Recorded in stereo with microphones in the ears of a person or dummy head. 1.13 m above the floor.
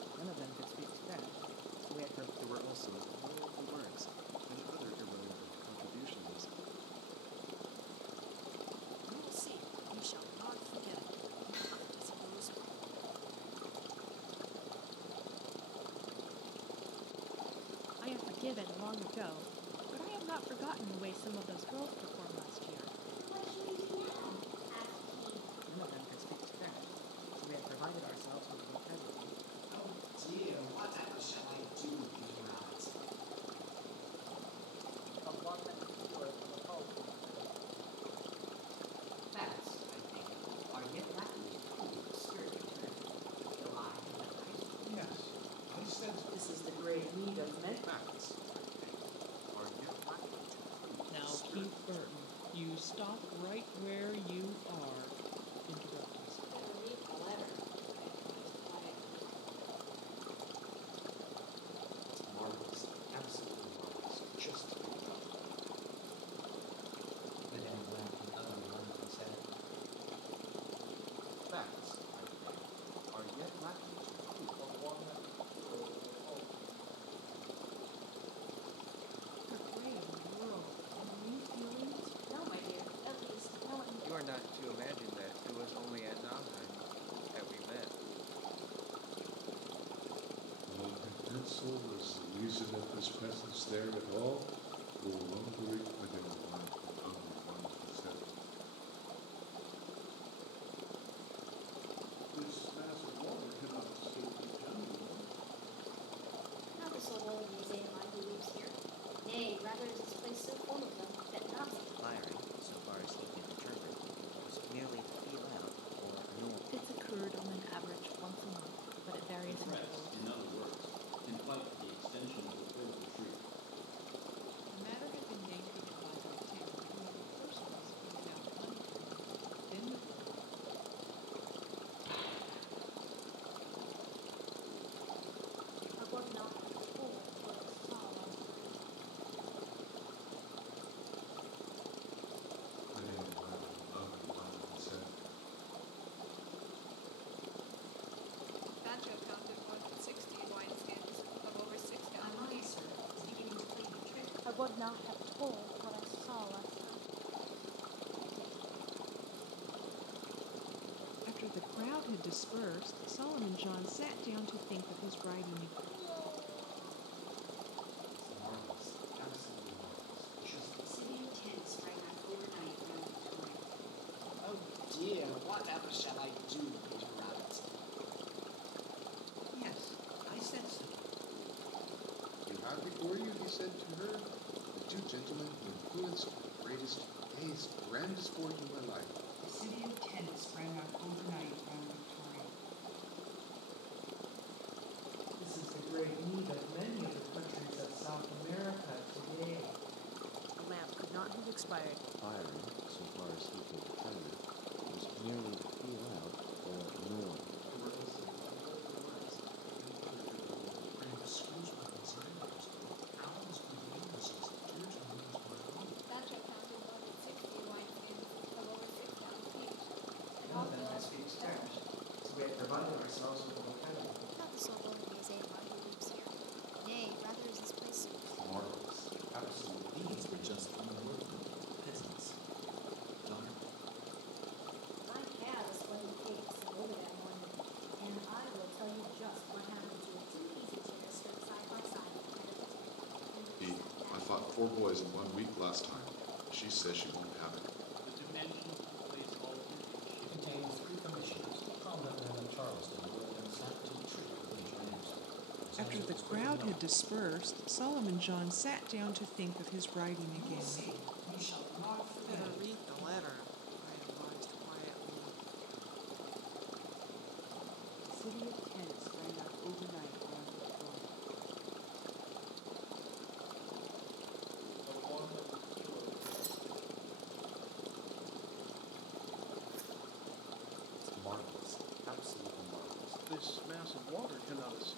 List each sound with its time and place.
0.2 s a man speaking: 10° right (ahead or behind), 0.5 m
2.4 s a man speaking: 70° right (ahead or behind), 1.5 m
9.1 s a woman speaking: 50° right (ahead or behind), 0.7 m
11.5 s hammering: 70° left (ahead or behind), 9 m
18.0 s a woman speaking: centre (ahead or behind), 0.5 m
23.2 s a woman speaking: 60° left (ahead or behind), 5 m
25.7 s a man speaking: 60° left (ahead or behind), 0.9 m
29.7 s a man speaking: 85° left, 9 m
35.2 s a man speaking: 10° left (ahead or behind), 3 m
39.3 s a man speaking: 5° left (ahead or behind), 7.5 m
44.8 s a man speaking: 40° left (ahead or behind), 4 m
46.3 s a woman speaking: 25° right (ahead or behind), 3.5 m
47.9 s a man speaking: 80° right, 1.8 m
51.1 s a woman speaking: 40° left (ahead or behind), 1.1 m
56.5 s a woman speaking: 40° left (ahead or behind), 3 m
62.1 s a man speaking: 45° left (ahead or behind), 3.5 m
67.5 s a man speaking: 30° left (ahead or behind), 5.5 m
71.5 s a man speaking: 25° right (ahead or behind), 2.5 m
74.6 s a man speaking: 20° left (ahead or behind), 6.5 m
79.5 s a woman speaking: 65° right (ahead or behind), 1.1 m
82.3 s a woman speaking: 20° left (ahead or behind), 4 m
84.0 s a man speaking: 5° right (ahead or behind), 1.4 m
90.7 s a man speaking: 25° right (ahead or behind), 2.5 m
96.0 s a man speaking: 55° left (ahead or behind), 1.2 m
102.3 s a man speaking: 45° left (ahead or behind), 3 m
106.8 s a woman speaking: 10° left (ahead or behind), 4.5 m
111.9 s a man speaking: 45° left (ahead or behind), 0.9 m
116.7 s a woman speaking: 15° left (ahead or behind), 1.2 m
119.5 s a man speaking: 65° left (ahead or behind), 2.5 m
124.7 s a woman speaking: 45° left (ahead or behind), 2 m
132.1 s a gunshot: 55° left (ahead or behind), 5 m
136.0 s a woman speaking: 35° right (ahead or behind), 3.5 m
142.9 s a man speaking: 55° left (ahead or behind), 5.5 m
148.8 s a woman speaking: 60° right (ahead or behind), 2 m
152.2 s a woman speaking: 80° left, 4.5 m
154.4 s a woman speaking: 25° right (ahead or behind), 0.7 m
161.3 s a woman speaking: 75° left (ahead or behind), 0.6 m
165.9 s a man speaking: 25° left (ahead or behind), 1.2 m
168.1 s a man speaking: 45° left (ahead or behind), 9 m
170.8 s a woman speaking: 85° left, 10 m
174.4 s a man speaking: 35° left (ahead or behind), 2.5 m
179.5 s a man speaking: 60° left (ahead or behind), 2.5 m
182.5 s a man speaking: 25° left (ahead or behind), 2.5 m
189.4 s a woman speaking: centre (ahead or behind), 8.5 m
195.4 s a woman speaking: 20° left (ahead or behind), 4 m
200.6 s a woman speaking: 65° right (ahead or behind), 0.7 m
202.1 s a man speaking: 25° left (ahead or behind), 0.6 m
207.7 s a man speaking: 65° left (ahead or behind), 4.5 m
210.9 s a man speaking: 70° left (ahead or behind), 4 m
216.1 s a woman speaking: 30° left (ahead or behind), 1.9 m
220.5 s a man speaking: 70° left (ahead or behind), 5.5 m
224.4 s a woman speaking: 85° right, 0.8 m
228.2 s a man speaking: 15° left (ahead or behind), 7 m
229.9 s a man speaking: 50° right (ahead or behind), 3 m
235.1 s a woman speaking: 40° right (ahead or behind), 3 m
240.3 s a woman speaking: 55° left (ahead or behind), 3.5 m
243.6 s a man speaking: 70° left (ahead or behind), 2.5 m
248.0 s a man speaking: 20° left (ahead or behind), 3 m
250.2 s a man speaking: 20° left (ahead or behind), 5 m
255.8 s a woman speaking: 45° right (ahead or behind), 0.6 m
260.3 s a woman speaking: 50° left (ahead or behind), 8.5 m
262.3 s a woman speaking: 65° right (ahead or behind), 0.8 m
268.1 s a woman speaking: 10° left (ahead or behind), 0.9 m
274.9 s a man speaking: 40° left (ahead or behind), 5.5 m
276.2 s tearing paper: 20° right (ahead or behind), 4 m
281.0 s a man speaking: 25° right (ahead or behind), 2.5 m
283.3 s a man speaking: centre (ahead or behind), 1.6 m